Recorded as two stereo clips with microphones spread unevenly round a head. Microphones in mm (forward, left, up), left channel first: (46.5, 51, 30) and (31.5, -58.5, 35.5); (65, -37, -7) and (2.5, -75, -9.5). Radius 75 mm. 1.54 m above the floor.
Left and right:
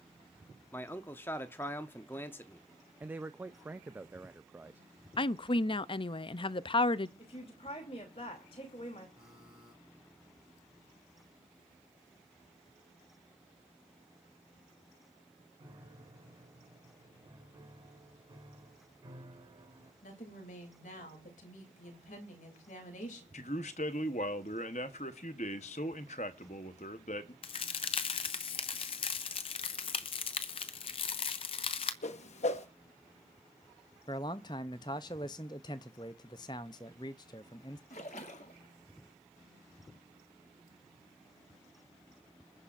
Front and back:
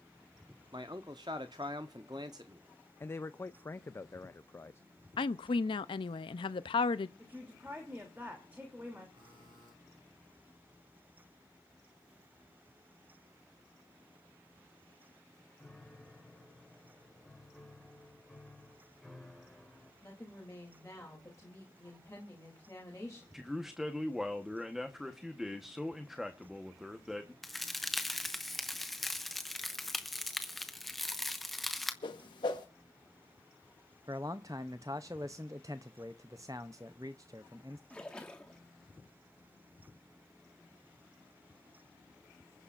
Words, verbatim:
My uncle shot a triumphant glance at me. And they were quite frank about their enterprise. I'm queen now anyway, and have the power to... If you deprive me of that, take away my... Nothing remained now but to meet the impending examination. She grew steadily wilder, and after a few days so intractable with her that... For a long time, Natasha listened attentively to the sounds that reached her from inside.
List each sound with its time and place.
0.7 s a man speaking: 155° left, 0.8 m
3.0 s a man speaking: 25° right, 0.5 m
5.2 s a woman speaking: 35° left, 0.5 m
7.2 s a woman speaking: 135° left, 3 m
9.2 s a buzzer: 175° left, 7.5 m
15.6 s a piano: 50° right, 3 m
20.0 s a woman speaking: 105° left, 3 m
23.3 s a man speaking: 125° left, 1.0 m
27.4 s a crack: 115° left, 0.5 m
32.0 s a whoosh: 60° left, 1.0 m
34.1 s a man speaking: 145° left, 0.5 m
37.9 s a splash: 105° left, 1.3 m